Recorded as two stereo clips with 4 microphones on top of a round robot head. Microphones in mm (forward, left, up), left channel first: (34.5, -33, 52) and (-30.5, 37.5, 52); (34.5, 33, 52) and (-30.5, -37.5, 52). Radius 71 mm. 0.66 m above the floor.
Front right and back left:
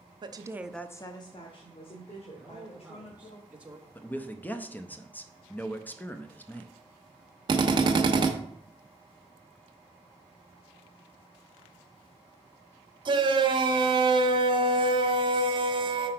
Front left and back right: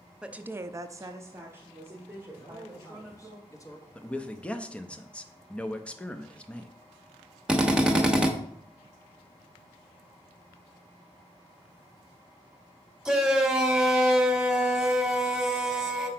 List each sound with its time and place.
0.2 s a woman speaking: 150° left, 0.7 m; by 3.4 s 60° right, 3 m
2.4 s a man speaking: 65° left, 1.4 m
4.0 s a man speaking: 10° right, 0.6 m
7.5 s a drill: 150° left, 1.0 m
13.1 s a shout: 145° left, 1.4 m